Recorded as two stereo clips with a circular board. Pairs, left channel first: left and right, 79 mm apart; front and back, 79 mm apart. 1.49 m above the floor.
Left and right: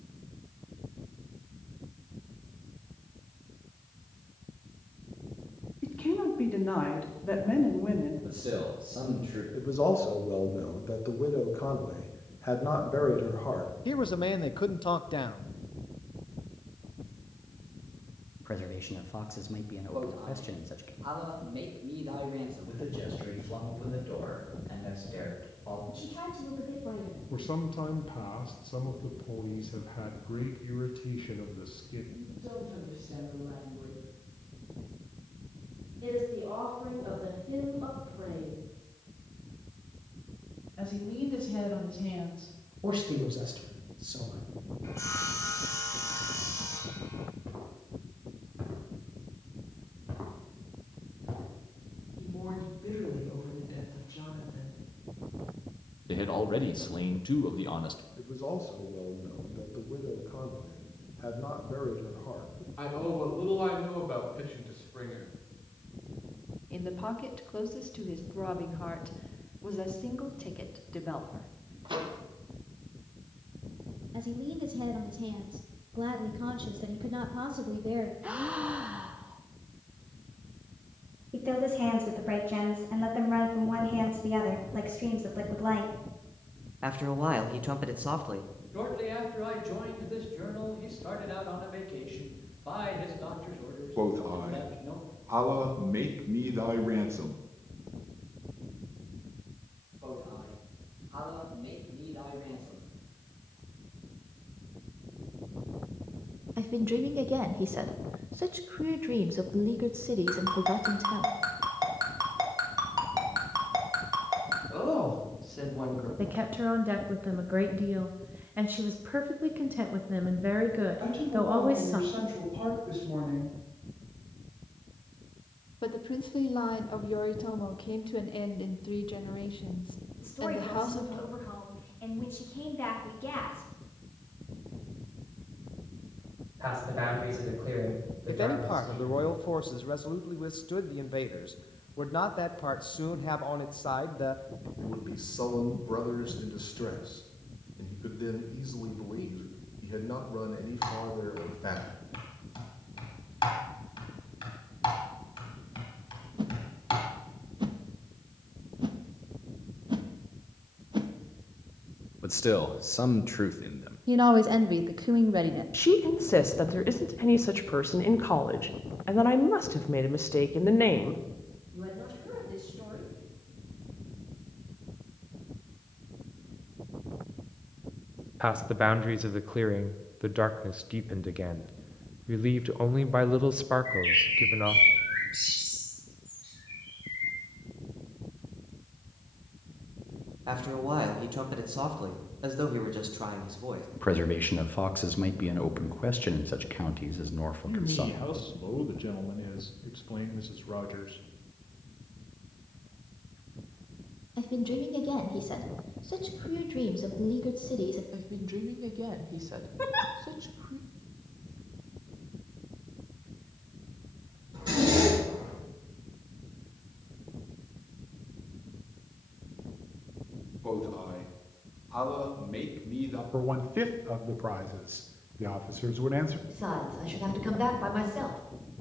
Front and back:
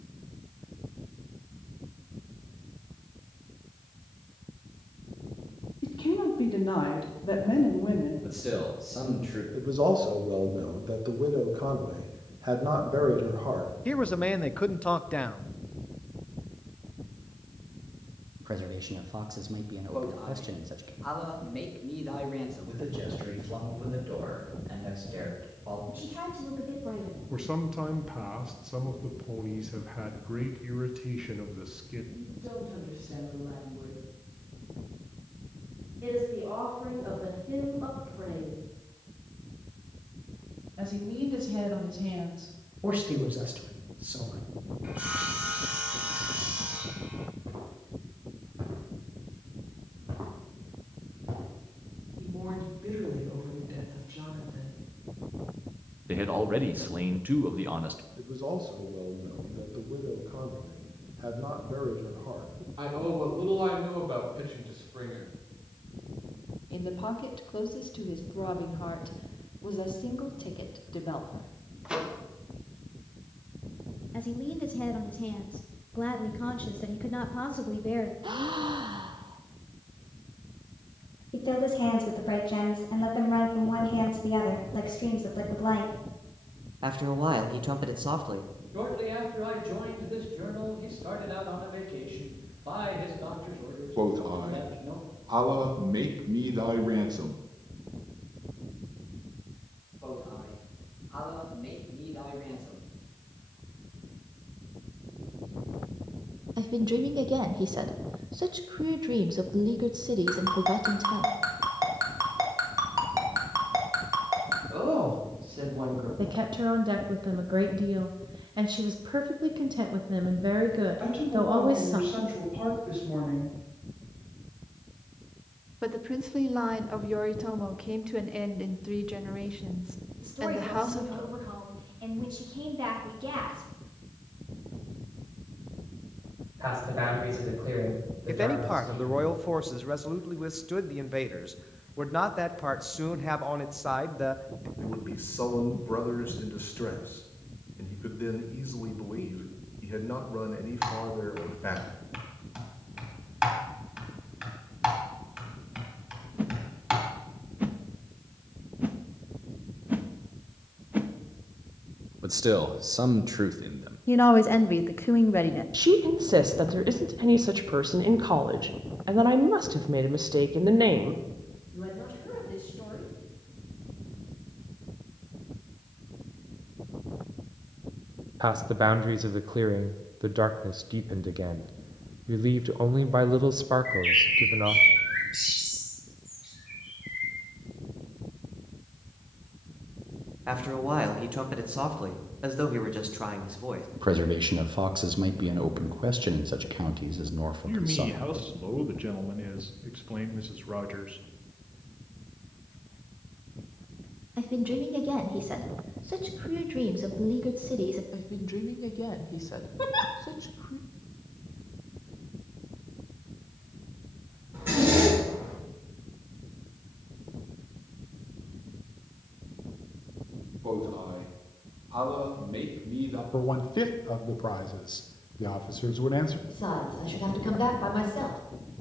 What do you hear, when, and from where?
5.8 s a woman speaking: 15° left, 1.4 m
8.2 s a man speaking: 95° right, 1.7 m
9.5 s a man speaking: 145° left, 1.7 m
13.8 s a man speaking: 75° left, 0.6 m
18.4 s a man speaking: 145° left, 0.9 m
19.9 s a man speaking: 85° right, 2.5 m
22.6 s a man speaking: 145° left, 6 m
25.9 s a woman speaking: 115° left, 2 m
27.3 s a man speaking: 95° left, 1.0 m
32.1 s a woman speaking: 115° right, 4 m
36.0 s a woman speaking: 120° right, 5 m
40.8 s a woman speaking: 165° left, 7 m
42.8 s a man speaking: 110° right, 2.5 m
44.8 s sawing: 115° left, 1.6 m
47.5 s footsteps: 160° right, 6.5 m; by 53.2 s 140° right, 4 m
52.2 s a woman speaking: 135° left, 5.5 m
56.1 s a man speaking: 110° left, 1.0 m
58.2 s a man speaking: 145° left, 1.4 m
62.8 s a man speaking: 160° left, 3.5 m
66.7 s a woman speaking: 10° left, 1.5 m
71.8 s a microwave: 100° right, 1.3 m
74.1 s a woman speaking: 75° right, 1.7 m
78.2 s a gasp: 165° right, 0.8 m
81.3 s a woman speaking: 25° right, 1.6 m
86.8 s a man speaking: 165° right, 1.0 m
88.7 s a man speaking: straight behind, 4.5 m
94.0 s a man speaking: 145° right, 1.3 m
100.0 s a man speaking: 90° right, 7 m
106.6 s a woman speaking: 150° right, 1.0 m
110.3 s a ringtone: 135° right, 1.7 m
114.7 s a woman speaking: straight behind, 3.5 m
116.2 s a woman speaking: 160° right, 0.9 m
121.0 s a woman speaking: 105° right, 7.5 m
125.8 s a woman speaking: 100° left, 0.9 m
130.2 s a woman speaking: 150° left, 3 m
136.6 s a man speaking: 135° right, 7 m
138.3 s a man speaking: 95° left, 0.8 m
144.8 s a man speaking: 65° left, 1.6 m
150.8 s typing on a keyboard: 105° left, 3 m
156.4 s a whoosh: 110° right, 0.6 m
162.2 s a man speaking: 140° left, 0.7 m
164.1 s a woman speaking: 60° right, 0.8 m
165.7 s a woman speaking: 145° left, 0.9 m
171.7 s a woman speaking: 65° right, 5 m
178.4 s a man speaking: 165° right, 0.5 m
183.8 s a bird: 95° right, 4 m
190.5 s a man speaking: 105° right, 1.6 m
194.0 s a man speaking: 160° left, 0.9 m
197.7 s a man speaking: 105° left, 1.2 m
204.4 s a woman speaking: 110° left, 1.8 m
208.1 s a woman speaking: 50° right, 1.2 m
209.8 s a giggle: 30° left, 1.0 m
214.5 s a zipper: 115° right, 6 m
220.6 s a man speaking: straight behind, 2.5 m
223.3 s a man speaking: 25° right, 1.1 m
226.5 s a woman speaking: 20° right, 3 m